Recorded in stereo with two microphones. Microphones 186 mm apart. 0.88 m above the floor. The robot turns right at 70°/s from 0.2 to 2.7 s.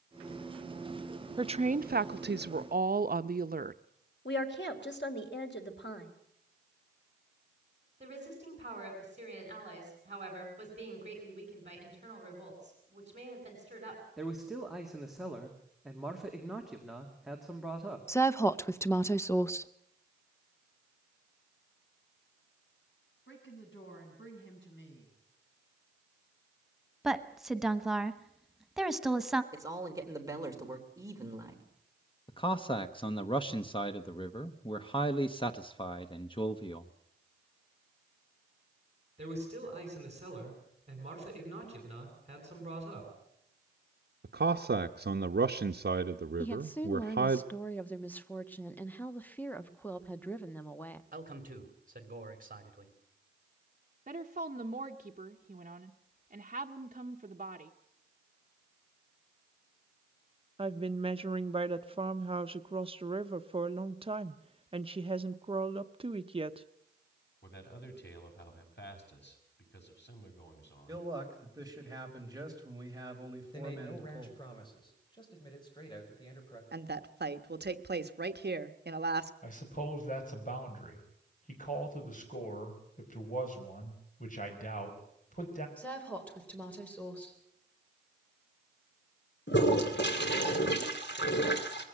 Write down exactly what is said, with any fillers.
Her trained faculties were all on the alert. We are camped just on the edge of the pine. The resisting power of the Syrian allies, however, was being greatly weakened by internal revolts, which may have been stirred up. There was still ice in the cellar, and Marfa Ignatyevna had some brought up. Serve hot with tomato sauce. Break in the door and bring him to me. But, said Danglars, there is still a sun. It's all in getting the bellers to work evenly. The Cossacks on the Russian side of the river were highly satisfied and jovial. There was still ice in the cellar, and Marfa Ignatyevna had some brought up. The Cossacks on the Russian side of the river he had soon were learned high... the story of their misfortune and how the fear of Quilp had driven them away. I'll come too, said Gore excitedly. Better phone the morgue keeper, he went on, and have them come for the body. I've been measuring by that farmhouse across the river for a long time, and she hasn't crawled up to it yet. Or that other tale about Hephaestus, because of similar goings-on. Ill luck that this should happen just when we have only four men to hold. They made no rash promises. Just admitted straight out that the enterprise... And that fight will take place right here in Alaska. I suppose that's a boundary. He called to the scorer, if there was one, which I doubt, put down... Serve hot with tomato sauce.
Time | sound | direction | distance
1.4 | a woman speaking | 155° right | 0.6 m
4.2 | a woman speaking | 65° left (ahead or behind) | 2.5 m
8.0 | a woman speaking | 35° right (ahead or behind) | 9.5 m
14.2 | a man speaking | centre (ahead or behind) | 2.0 m
18.1 | a woman speaking | 15° left (ahead or behind) | 0.7 m
23.3 | a woman speaking | 75° left (ahead or behind) | 7.5 m
27.0 | a woman speaking | centre (ahead or behind) | 1.2 m
29.5 | a man speaking | 15° right (ahead or behind) | 3.5 m
32.3 | a man speaking | 25° left (ahead or behind) | 1.0 m
39.2 | a man speaking | 35° right (ahead or behind) | 9.5 m
44.2 | a man speaking | 70° right (ahead or behind) | 0.7 m
46.4 | a woman speaking | 10° left (ahead or behind) | 1.1 m
51.1 | a man speaking | 45° right (ahead or behind) | 3 m
54.1 | a woman speaking | 40° right (ahead or behind) | 1.0 m
60.6 | a woman speaking | 30° right (ahead or behind) | 0.8 m
67.4 | a man speaking | 65° left (ahead or behind) | 5 m
70.9 | a man speaking | 20° right (ahead or behind) | 4 m
73.5 | a man speaking | 25° left (ahead or behind) | 6 m
76.7 | a woman speaking | 60° right (ahead or behind) | 1.2 m
79.4 | a man speaking | 45° left (ahead or behind) | 5 m
85.8 | a woman speaking | 5° left (ahead or behind) | 4 m
89.5 | a toilet flushing | 65° left (ahead or behind) | 2.5 m